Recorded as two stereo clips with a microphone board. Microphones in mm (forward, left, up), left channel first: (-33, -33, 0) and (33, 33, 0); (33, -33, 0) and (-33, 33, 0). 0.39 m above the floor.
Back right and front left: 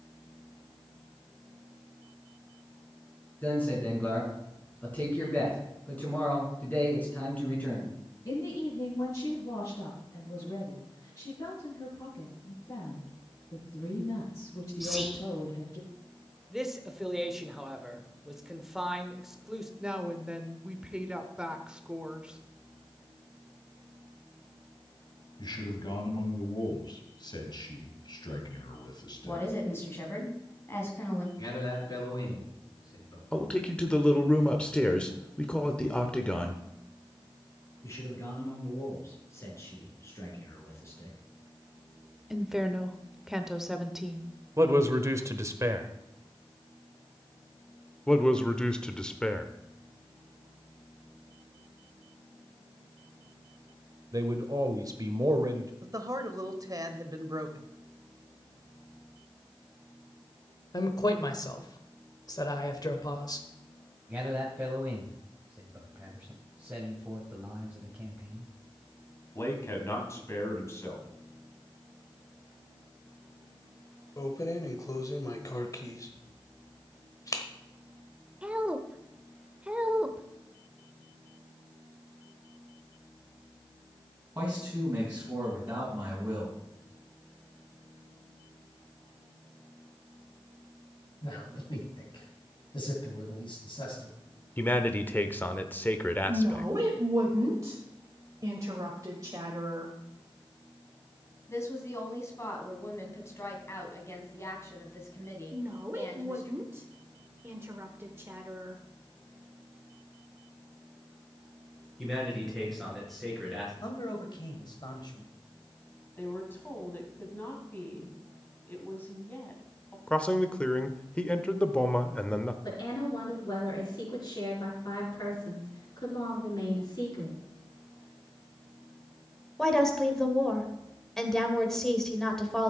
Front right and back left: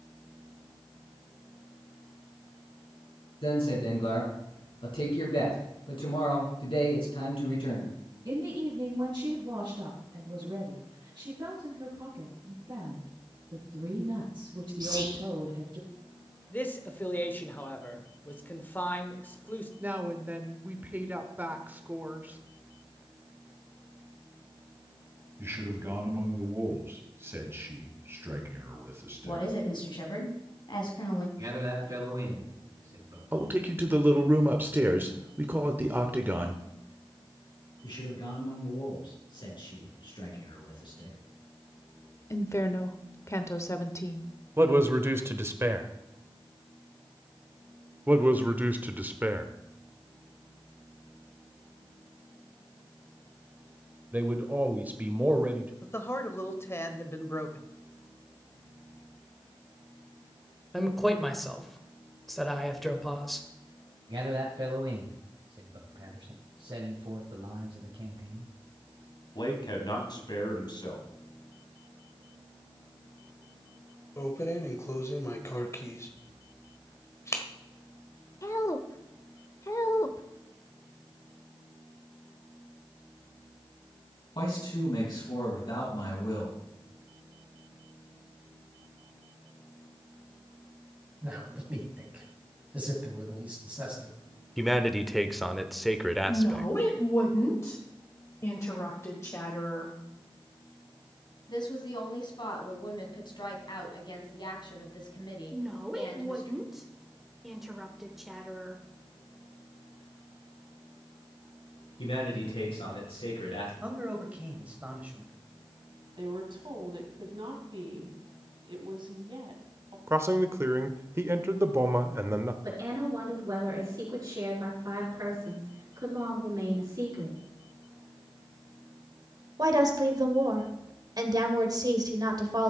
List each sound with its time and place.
3.4 s a man speaking: 65° right, 6 m
8.2 s a woman speaking: 175° right, 4 m
14.8 s whispering: 130° left, 2.0 m
16.5 s a man speaking: 35° right, 1.2 m
19.8 s a woman speaking: 105° left, 1.2 m
25.4 s a man speaking: 165° right, 2.5 m
29.2 s a woman speaking: 75° right, 4 m
31.4 s a man speaking: 175° right, 5 m
33.3 s a man speaking: 160° left, 1.0 m
37.8 s a man speaking: 80° right, 5.5 m
42.3 s a woman speaking: 35° right, 0.8 m
44.6 s a man speaking: 85° left, 1.1 m
48.1 s a man speaking: 160° left, 0.8 m
54.1 s a man speaking: 70° left, 1.4 m
55.8 s a man speaking: 10° left, 1.3 m
60.7 s a man speaking: 135° right, 1.4 m
64.1 s a man speaking: 115° left, 1.7 m
69.3 s a man speaking: 80° right, 2.5 m
74.2 s keys jangling: 95° right, 1.3 m
78.4 s a woman speaking: 25° right, 1.0 m
84.3 s a man speaking: 25° right, 3.5 m
91.2 s a man speaking: 150° right, 3.5 m
94.6 s a man speaking: 135° right, 0.8 m
96.3 s a woman speaking: 5° left, 1.5 m
101.5 s a woman speaking: 75° right, 2.5 m
105.5 s a woman speaking: 50° left, 1.1 m
112.0 s a man speaking: 45° right, 5.5 m
113.8 s a man speaking: 155° right, 2 m
116.2 s a woman speaking: 160° left, 3 m
120.1 s a man speaking: 160° left, 0.9 m
122.6 s a woman speaking: 175° right, 5 m
129.6 s a woman speaking: 140° left, 1.9 m